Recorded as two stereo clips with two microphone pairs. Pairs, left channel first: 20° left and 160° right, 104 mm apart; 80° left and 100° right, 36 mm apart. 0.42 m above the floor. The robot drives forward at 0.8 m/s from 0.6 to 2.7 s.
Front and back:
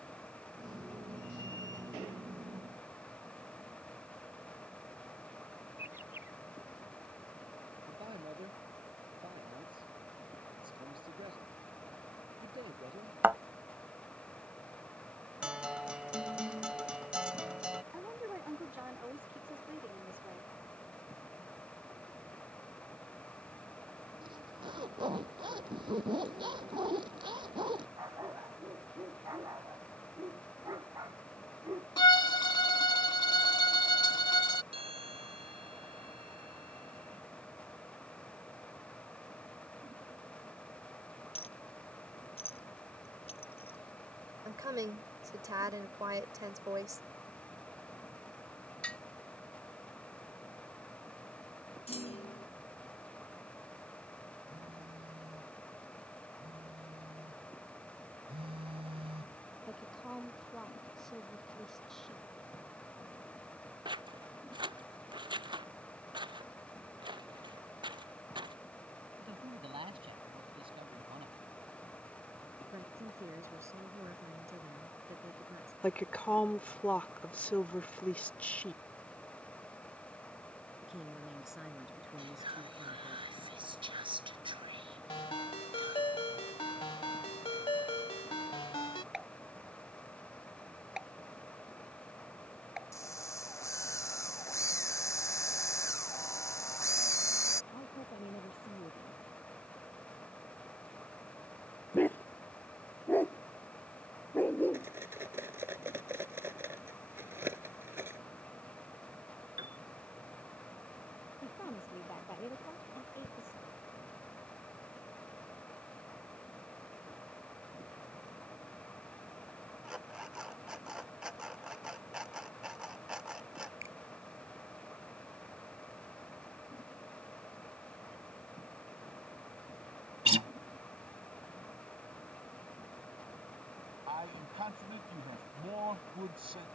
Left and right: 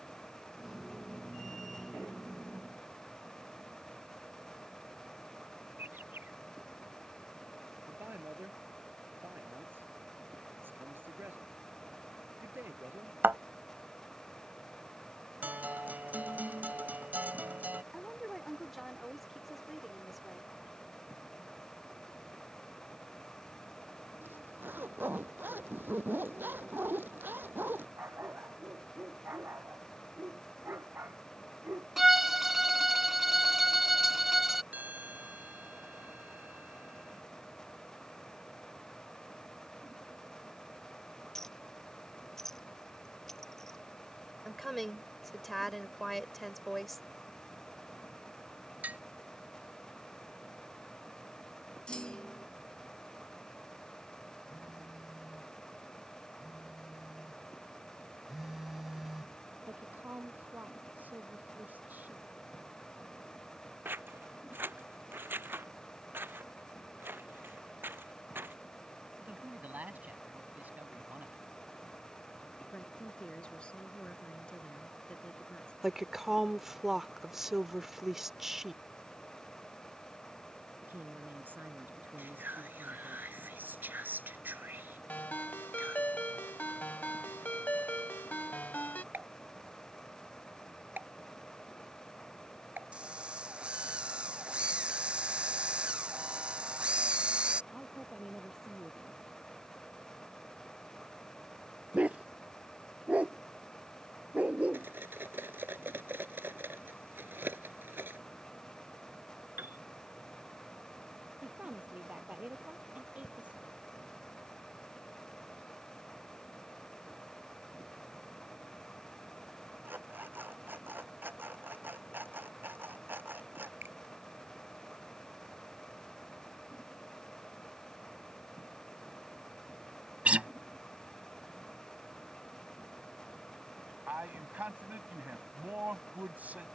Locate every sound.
5.8 s a bird: 90° right
7.9 s a man speaking: 120° right
13.2 s a thud: 90° right
15.4 s a guitar: 80° right
17.9 s a woman speaking: 170° left
24.2 s a zipper: 120° right
28.0 s a dog barking: 100° right
32.0 s a violin: 15° right
34.7 s a bell: 135° right
41.4 s a clink: 5° left
44.5 s a woman speaking: 165° left
48.8 s dishes clattering: 60° right
51.9 s a clunk: 15° left
54.5 s a phone buzzing: 175° right
59.7 s a woman speaking: 65° right
63.9 s scissors: 115° right
69.2 s a man speaking: 135° right
72.7 s a woman speaking: 140° left
75.8 s a woman speaking: 35° right
80.8 s a woman speaking: 75° right
82.2 s whispering: 125° right
85.1 s a ringtone: 50° left
89.1 s a pop: 75° right
92.9 s a drill: 40° right
97.7 s a woman speaking: 5° right
101.9 s a dog barking: 50° right
104.7 s cutlery clinking: 90° right
109.6 s a piano: 110° right
111.4 s a woman speaking: 45° right
113.2 s ticking: 175° right
119.8 s an alarm clock: 75° right
123.8 s a finger snap: 95° right
130.2 s a guitar: 150° right
134.1 s a man speaking: 135° right